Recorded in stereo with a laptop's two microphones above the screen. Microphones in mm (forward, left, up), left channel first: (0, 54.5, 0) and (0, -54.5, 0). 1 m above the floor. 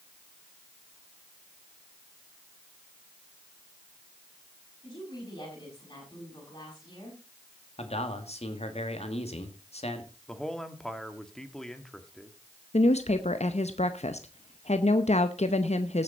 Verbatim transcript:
Did you read the evidence in that blue book last year? Abdallah, seeing her very uneasy, said, "The whole empire was deeply interested." The newspaper at his breakfast had no doubt given him his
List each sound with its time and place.
4.8 s a woman speaking: 35° left (ahead or behind), 6.5 m
7.8 s a man speaking: 70° left (ahead or behind), 1.9 m
10.3 s a man speaking: 5° left (ahead or behind), 1.7 m
12.7 s a woman speaking: 80° left, 0.7 m